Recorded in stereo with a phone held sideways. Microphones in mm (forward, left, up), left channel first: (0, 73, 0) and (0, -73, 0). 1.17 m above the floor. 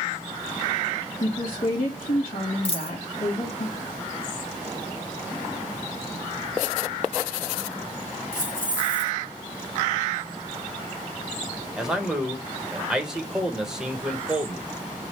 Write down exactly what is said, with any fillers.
He persuaded King Charming that they would come. As I moved, an icy coldness seemed to enfold me.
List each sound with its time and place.
1.2 s a woman speaking: 75° left (ahead or behind), 2.5 m
2.6 s a dropped coin: 45° left (ahead or behind), 1.5 m
8.3 s keys jangling: 75° left (ahead or behind), 1.7 m
11.8 s a man speaking: 5° right (ahead or behind), 1.0 m